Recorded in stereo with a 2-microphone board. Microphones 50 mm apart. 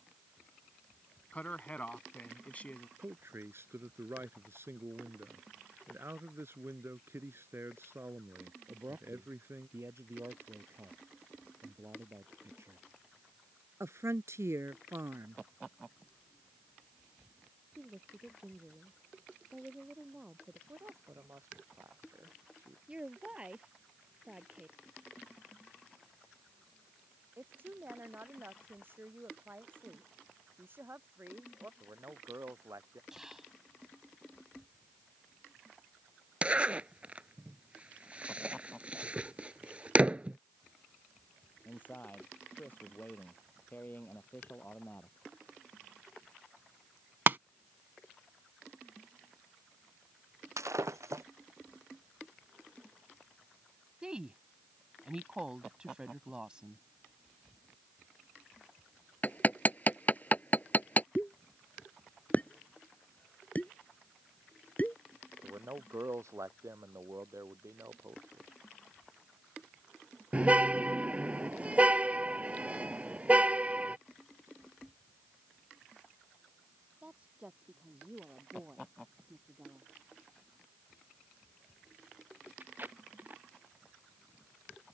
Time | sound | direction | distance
1.3 | a man speaking | 30° left (ahead or behind) | ?
3.0 | a man speaking | 55° right (ahead or behind) | ?
8.7 | a man speaking | 60° right (ahead or behind) | ?
13.8 | a woman speaking | 65° right (ahead or behind) | ?
17.8 | a woman speaking | 15° right (ahead or behind) | ?
20.7 | a woman speaking | 80° right | ?
22.9 | a woman speaking | 20° right (ahead or behind) | ?
27.4 | a woman speaking | 45° right (ahead or behind) | ?
31.8 | a man speaking | 85° right | ?
33.1 | whispering | 10° right (ahead or behind) | ?
36.4 | a zipper | 25° right (ahead or behind) | ?
41.6 | a man speaking | 35° left (ahead or behind) | ?
47.3 | tapping | 45° right (ahead or behind) | ?
50.6 | breaking glass | 85° right | ?
54.0 | a woman speaking | 20° right (ahead or behind) | ?
59.2 | hammering | 35° left (ahead or behind) | ?
61.1 | a pop | 30° left (ahead or behind) | ?
65.4 | a man speaking | 80° right | ?
70.3 | a car horn | 25° right (ahead or behind) | ?
77.0 | a woman speaking | 25° right (ahead or behind) | ?
82.6 | tape being pulled | 45° right (ahead or behind) | ?